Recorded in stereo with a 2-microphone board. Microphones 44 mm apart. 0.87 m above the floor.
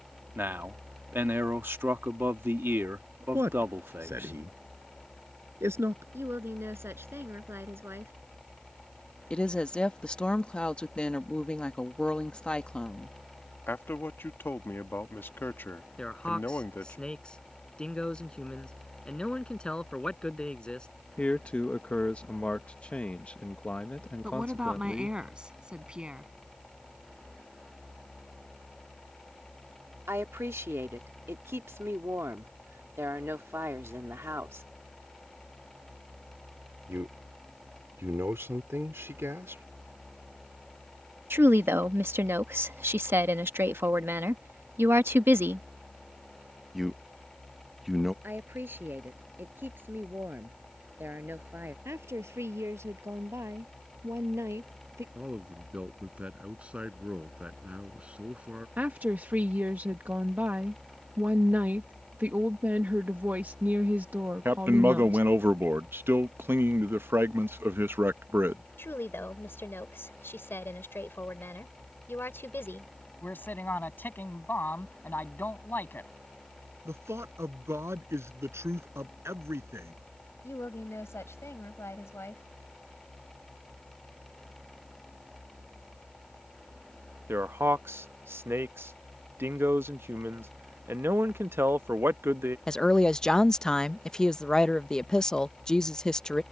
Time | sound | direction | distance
0.3 | a man speaking | 55° right (ahead or behind) | ?
3.3 | a man speaking | 80° right | ?
6.1 | a woman speaking | 65° right (ahead or behind) | ?
9.3 | a woman speaking | 25° left (ahead or behind) | ?
13.7 | a man speaking | 55° left (ahead or behind) | ?
16.0 | a man speaking | 20° left (ahead or behind) | ?
21.2 | a man speaking | 30° left (ahead or behind) | ?
24.2 | a woman speaking | 20° right (ahead or behind) | ?
30.1 | a woman speaking | 75° right (ahead or behind) | ?
36.9 | a man speaking | 75° right (ahead or behind) | ?
41.3 | a woman speaking | 60° right (ahead or behind) | ?
46.7 | a man speaking | 5° right (ahead or behind) | ?
48.2 | a woman speaking | 50° right (ahead or behind) | ?
51.9 | a woman speaking | 90° right | ?
55.1 | a man speaking | 30° right (ahead or behind) | ?
58.8 | a woman speaking | 40° right (ahead or behind) | ?
64.5 | a man speaking | 55° right (ahead or behind) | ?
68.8 | a woman speaking | 60° left (ahead or behind) | ?
73.2 | a man speaking | 45° left (ahead or behind) | ?
76.8 | a man speaking | 85° right | ?
80.4 | a woman speaking | 80° left | ?
87.3 | a man speaking | 60° right (ahead or behind) | ?
92.7 | a woman speaking | 15° left (ahead or behind) | ?